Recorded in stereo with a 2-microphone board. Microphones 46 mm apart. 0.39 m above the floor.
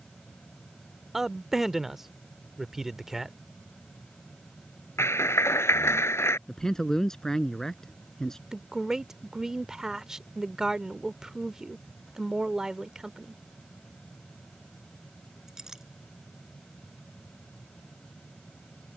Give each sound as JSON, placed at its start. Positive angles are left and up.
{"t": 1.1, "sound": "a man speaking", "side_deg": -5}
{"t": 5.0, "sound": "a clap", "side_deg": 75}
{"t": 6.5, "sound": "a man speaking", "side_deg": 10}
{"t": 8.5, "sound": "a woman speaking", "side_deg": -10}
{"t": 15.5, "sound": "a clink", "side_deg": -10}